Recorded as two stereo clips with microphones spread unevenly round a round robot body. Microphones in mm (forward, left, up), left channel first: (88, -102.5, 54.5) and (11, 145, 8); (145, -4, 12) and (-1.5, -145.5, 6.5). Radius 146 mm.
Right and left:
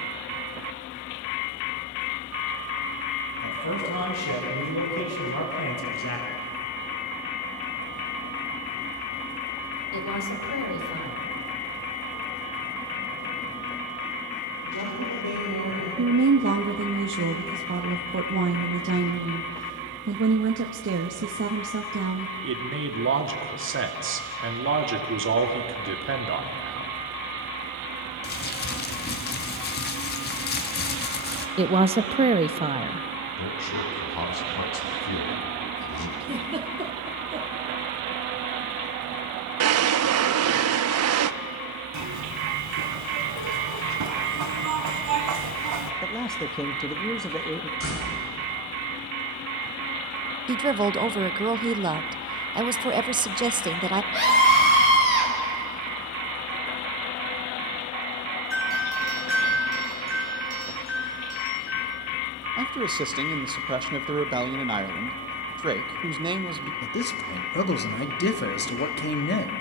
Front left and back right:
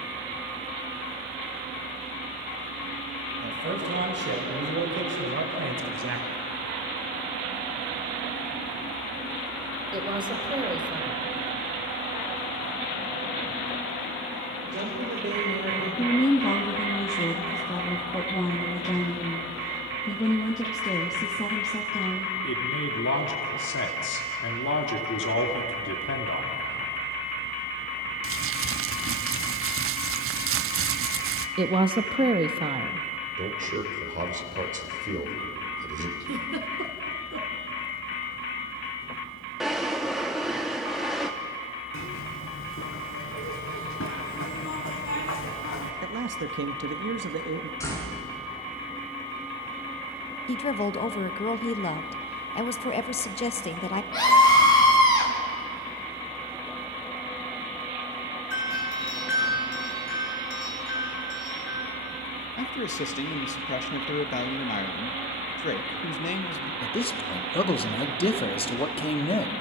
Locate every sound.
3.4 s a man speaking: 105° right, 5 m; by 6.4 s 125° right, 3 m
9.9 s a woman speaking: 70° right, 3.5 m
14.7 s a woman speaking: 105° right, 4 m
16.0 s a woman speaking: 120° left, 1.1 m
22.4 s a man speaking: 80° left, 2 m
28.2 s crumpling: 135° right, 1.0 m
31.6 s a woman speaking: 160° left, 0.6 m
33.4 s a man speaking: 85° right, 3.5 m
36.2 s a giggle: 175° left, 1.4 m
39.6 s a drawer: 135° left, 0.6 m
41.9 s a zipper: 90° left, 1.9 m
46.0 s a man speaking: 165° right, 0.6 m
47.8 s a door slam: 30° right, 7 m
50.5 s a woman speaking: 75° left, 0.5 m
54.1 s a scream: 25° right, 9.5 m
58.5 s a doorbell: 20° left, 9.5 m
62.6 s a man speaking: 65° left, 0.9 m
66.8 s a man speaking: 20° right, 1.2 m